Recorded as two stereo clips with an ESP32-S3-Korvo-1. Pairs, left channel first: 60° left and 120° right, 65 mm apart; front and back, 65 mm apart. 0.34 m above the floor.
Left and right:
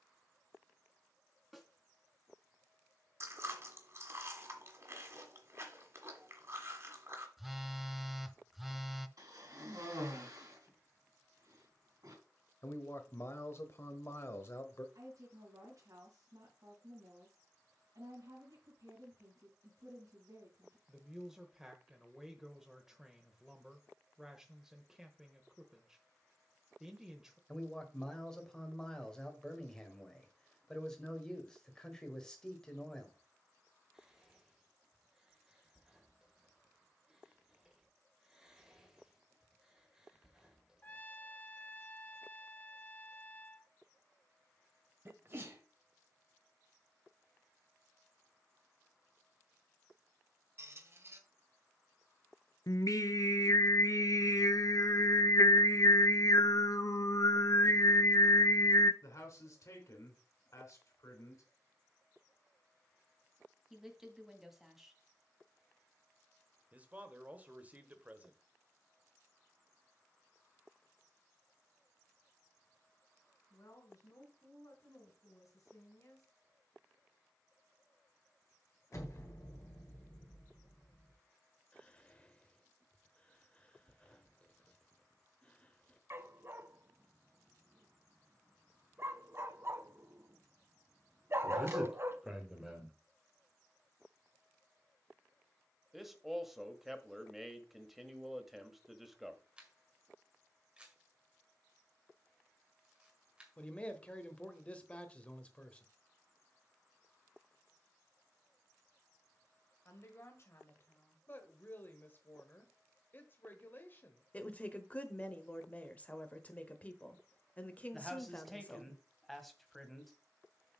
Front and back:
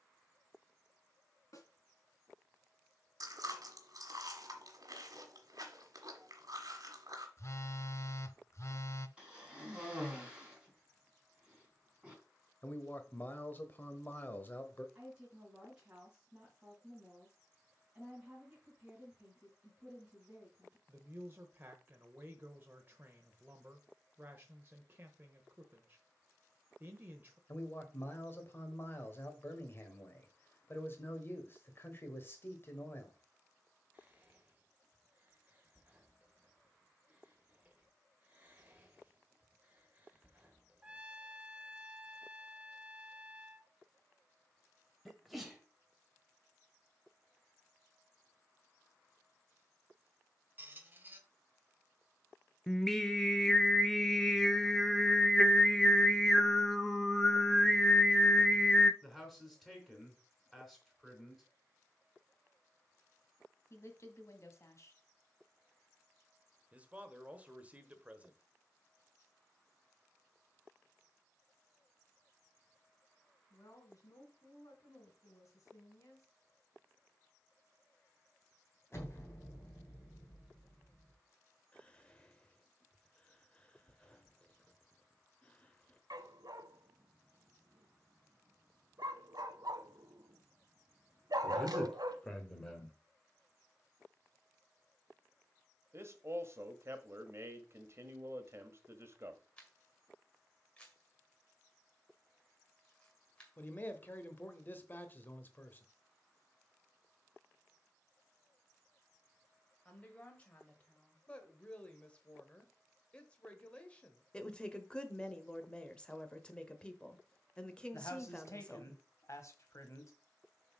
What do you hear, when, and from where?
1.5 s a snare drum: 30° right, 1.9 m
3.2 s chewing: 165° right, 1.5 m
7.4 s a phone buzzing: 35° right, 0.6 m
9.2 s a cough: 110° right, 4 m
12.6 s a man speaking: 45° left, 1.2 m
14.9 s a woman speaking: 110° right, 2.5 m
20.9 s a man speaking: 160° left, 1.0 m
27.5 s a man speaking: 15° right, 1.7 m
33.9 s whispering: 175° left, 1.5 m
40.8 s a trumpet: 115° left, 0.6 m
45.0 s a sneeze: 95° right, 1.2 m
50.6 s a squeak: 140° right, 1.2 m
52.7 s singing: 85° left, 0.7 m
59.0 s a man speaking: 85° left, 3.5 m
63.7 s a woman speaking: 35° right, 2.0 m
66.7 s a man speaking: 145° right, 1.0 m
73.5 s a woman speaking: 30° left, 3 m
78.9 s an explosion: 40° left, 3 m
81.7 s whispering: 30° left, 0.8 m
86.1 s a dog barking: 170° right, 0.6 m
91.4 s a man speaking: 60° right, 1.4 m
95.9 s a man speaking: 155° left, 1.2 m
99.6 s a camera shutter: 60° right, 1.8 m
103.6 s a man speaking: 10° left, 1.0 m
109.8 s a woman speaking: 55° left, 1.5 m
111.3 s a woman speaking: 55° left, 1.1 m
114.3 s a woman speaking: 45° left, 0.9 m
117.9 s a man speaking: 30° right, 1.6 m